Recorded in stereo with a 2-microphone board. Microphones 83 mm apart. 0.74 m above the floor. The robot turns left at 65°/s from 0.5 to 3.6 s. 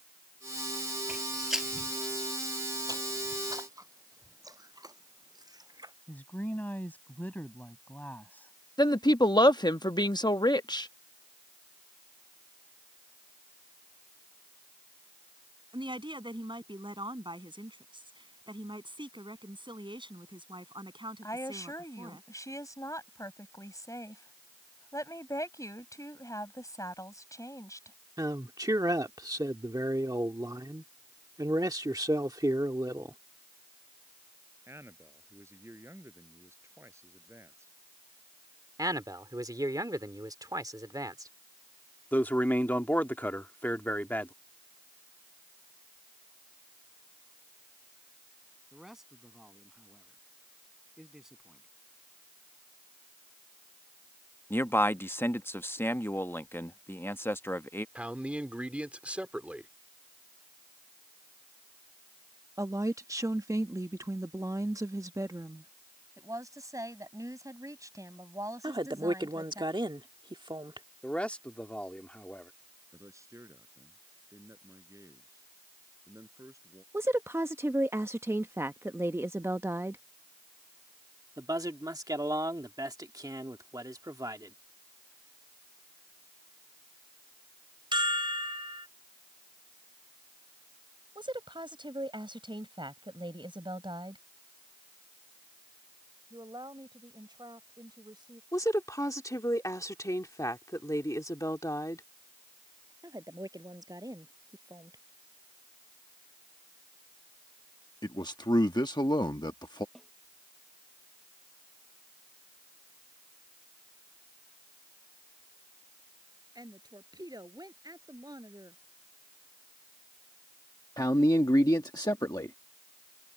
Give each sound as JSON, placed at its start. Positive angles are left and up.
{"t": 1.1, "sound": "footsteps", "side_deg": -15}
{"t": 6.1, "sound": "a woman speaking", "side_deg": 20}
{"t": 8.8, "sound": "a woman speaking", "side_deg": 60}
{"t": 15.7, "sound": "a woman speaking", "side_deg": -80}
{"t": 21.2, "sound": "a woman speaking", "side_deg": 40}
{"t": 28.2, "sound": "a man speaking", "side_deg": -50}
{"t": 34.7, "sound": "a man speaking", "side_deg": -35}
{"t": 38.8, "sound": "a man speaking", "side_deg": -50}
{"t": 42.1, "sound": "a man speaking", "side_deg": 25}
{"t": 48.7, "sound": "a man speaking", "side_deg": -5}
{"t": 54.5, "sound": "a man speaking", "side_deg": 25}
{"t": 58.0, "sound": "a man speaking", "side_deg": -15}
{"t": 62.6, "sound": "a woman speaking", "side_deg": -40}
{"t": 66.2, "sound": "a woman speaking", "side_deg": -45}
{"t": 68.6, "sound": "a woman speaking", "side_deg": -70}
{"t": 71.0, "sound": "a man speaking", "side_deg": 15}
{"t": 72.9, "sound": "a man speaking", "side_deg": -40}
{"t": 76.9, "sound": "a woman speaking", "side_deg": -30}
{"t": 81.4, "sound": "a man speaking", "side_deg": -50}
{"t": 87.9, "sound": "a chime", "side_deg": -75}
{"t": 91.2, "sound": "a woman speaking", "side_deg": -80}
{"t": 96.3, "sound": "a woman speaking", "side_deg": -65}
{"t": 98.5, "sound": "a woman speaking", "side_deg": 40}
{"t": 103.0, "sound": "a woman speaking", "side_deg": -50}
{"t": 108.0, "sound": "a man speaking", "side_deg": 60}
{"t": 110.0, "sound": "a snare drum", "side_deg": 5}
{"t": 116.5, "sound": "a woman speaking", "side_deg": -55}
{"t": 121.0, "sound": "a man speaking", "side_deg": 50}